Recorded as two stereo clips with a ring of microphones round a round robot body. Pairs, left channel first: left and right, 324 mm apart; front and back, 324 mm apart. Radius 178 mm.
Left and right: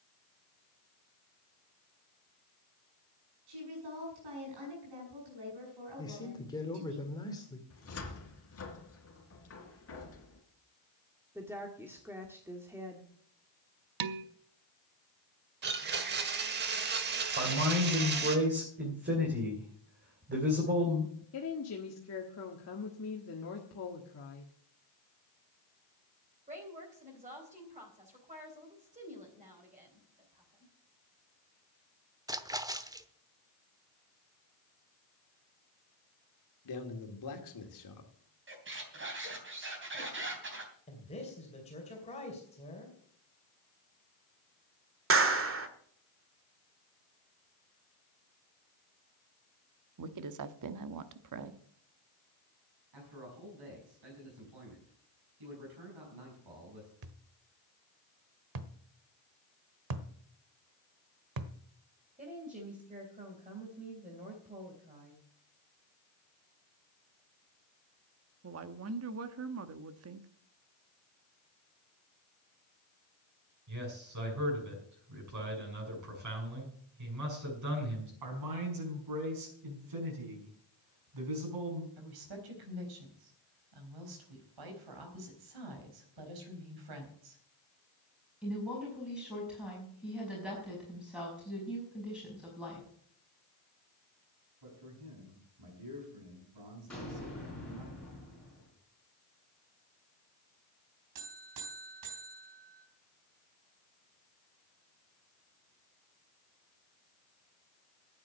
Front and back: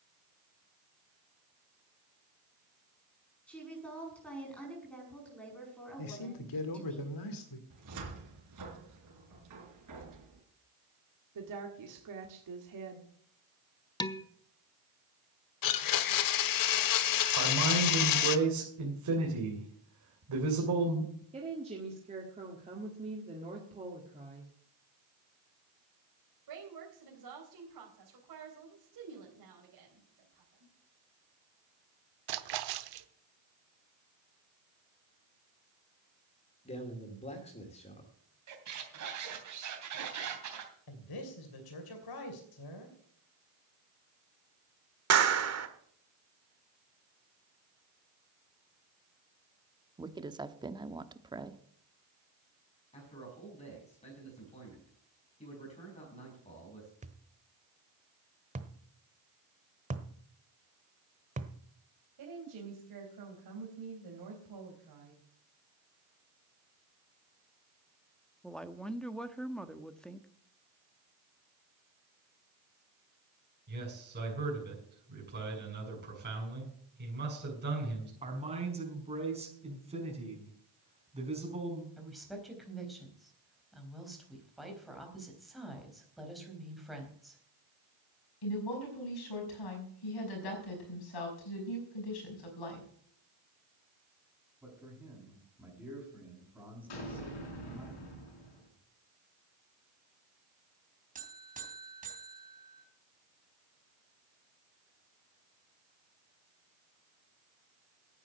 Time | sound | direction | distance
3.5 | a woman speaking | 85° right | 6.5 m
6.0 | a man speaking | 10° left | 1.9 m
7.7 | a cupboard door | 135° left | 3 m
11.3 | a woman speaking | 170° right | 1.7 m
14.0 | dishes clattering | 75° right | 0.8 m
15.6 | a blender | 25° right | 0.8 m
17.4 | a man speaking | 145° right | 3 m
21.3 | a woman speaking | 110° left | 1.7 m
26.5 | a woman speaking | 160° right | 4 m
32.3 | a splash | 170° right | 1.0 m
36.6 | a man speaking | 70° left | 2 m
38.5 | a squeak | 145° right | 3 m
40.9 | a man speaking | 15° left | 2.5 m
45.1 | a clap | 140° right | 1.6 m
50.0 | a woman speaking | 105° right | 1.0 m
52.9 | a man speaking | 70° right | 5.5 m
57.0 | a thud | 110° right | 1.1 m
62.2 | a woman speaking | 160° right | 3 m
68.4 | a woman speaking | 85° right | 1.0 m
73.7 | a man speaking | 120° right | 6.5 m
78.2 | a man speaking | 110° right | 5.5 m
82.0 | a woman speaking | 90° right | 4 m
88.4 | a woman speaking | 5° right | 5 m
94.6 | a man speaking | 95° right | 6 m
96.9 | an explosion | 5° left | 5 m
101.2 | a buzzer | 115° right | 3.5 m